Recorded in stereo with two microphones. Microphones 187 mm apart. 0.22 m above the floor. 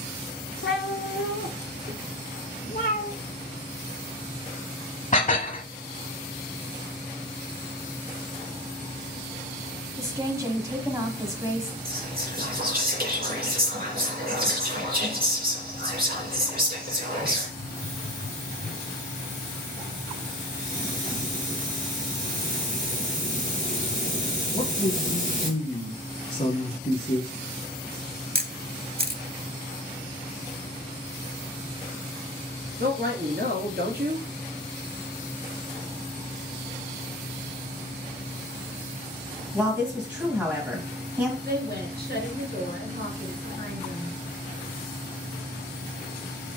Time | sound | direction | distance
0.6 | a cat meowing | 80° left | 0.6 m
5.1 | dishes clattering | 45° left (ahead or behind) | 0.9 m
10.0 | a woman speaking | 15° right (ahead or behind) | 1.2 m
11.8 | whispering | 55° right (ahead or behind) | 2.5 m
17.6 | a hiss | 55° right (ahead or behind) | 1.7 m
24.5 | a man speaking | 45° left (ahead or behind) | 1.5 m
28.4 | a camera shutter | 50° right (ahead or behind) | 0.7 m
32.8 | a man speaking | 65° right (ahead or behind) | 2 m
39.5 | a woman speaking | 5° right (ahead or behind) | 1.3 m
41.5 | a woman speaking | 60° right (ahead or behind) | 3 m